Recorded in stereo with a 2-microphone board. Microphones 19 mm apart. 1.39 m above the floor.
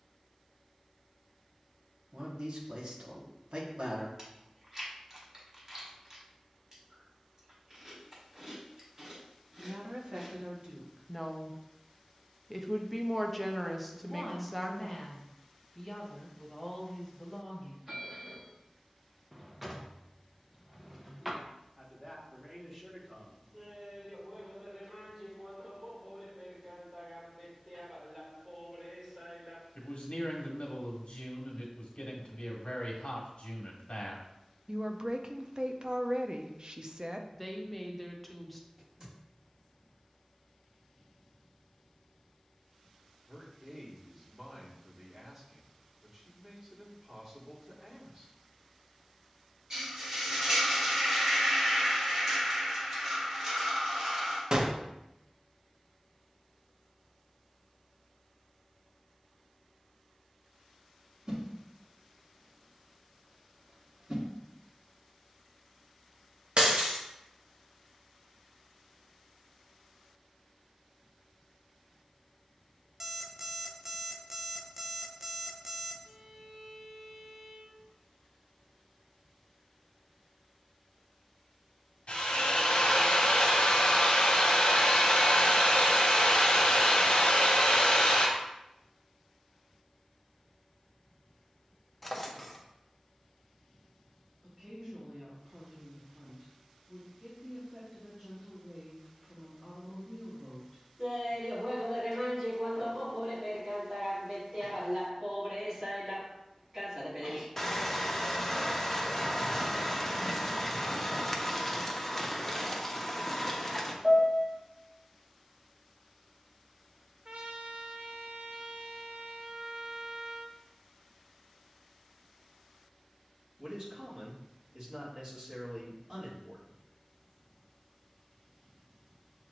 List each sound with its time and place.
2.1 s a man speaking: 60° right (ahead or behind), 1.3 m
4.2 s chewing: 30° right (ahead or behind), 1.7 m
9.6 s a woman speaking: 55° right (ahead or behind), 1.2 m
11.1 s a woman speaking: centre (ahead or behind), 0.6 m
13.9 s a woman speaking: 10° left (ahead or behind), 1.3 m
17.9 s a bell: 15° right (ahead or behind), 2.5 m
19.3 s a drawer: 5° right (ahead or behind), 0.6 m
21.8 s a man speaking: 15° right (ahead or behind), 1.4 m
23.5 s laughter: 25° right (ahead or behind), 2.5 m
29.8 s a man speaking: 70° left (ahead or behind), 1.3 m
34.7 s a woman speaking: 45° right (ahead or behind), 0.5 m
37.3 s a woman speaking: 5° left (ahead or behind), 0.7 m
38.8 s a crack: 40° right (ahead or behind), 2 m
43.3 s a man speaking: 25° right (ahead or behind), 1.8 m
49.7 s frying: 35° right (ahead or behind), 2 m
54.5 s a gunshot: 40° right (ahead or behind), 0.5 m
61.3 s a whoosh: 45° right (ahead or behind), 1.3 m
66.6 s breaking glass: 55° right (ahead or behind), 1.1 m
73.0 s an alarm clock: 15° right (ahead or behind), 0.6 m
76.0 s a violin: 45° right (ahead or behind), 2 m
82.1 s a drill: 75° left (ahead or behind), 1.1 m
92.0 s a drawer: 10° left (ahead or behind), 0.6 m
94.4 s a woman speaking: 30° right (ahead or behind), 1.3 m
101.0 s laughter: 35° right (ahead or behind), 2.0 m
107.6 s crushing: 15° left (ahead or behind), 0.6 m
114.0 s a piano: 60° right (ahead or behind), 1.3 m
117.2 s a trumpet: 55° right (ahead or behind), 0.6 m
123.6 s a man speaking: 35° right (ahead or behind), 1.6 m